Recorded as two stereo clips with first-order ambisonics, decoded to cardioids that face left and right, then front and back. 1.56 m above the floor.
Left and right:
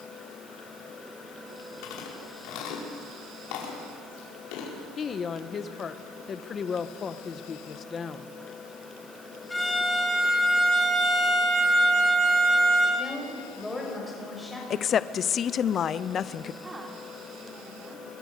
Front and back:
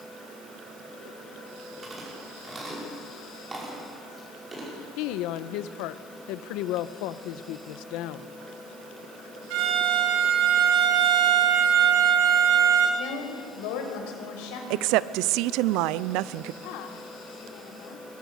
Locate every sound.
1.8 s chewing: 105° left, 5.5 m
5.0 s a woman speaking: 20° left, 1.0 m
9.5 s a violin: 175° left, 5 m
13.0 s a woman speaking: 5° left, 6 m
14.7 s a woman speaking: 155° left, 0.5 m
16.6 s a woman speaking: 15° right, 3.5 m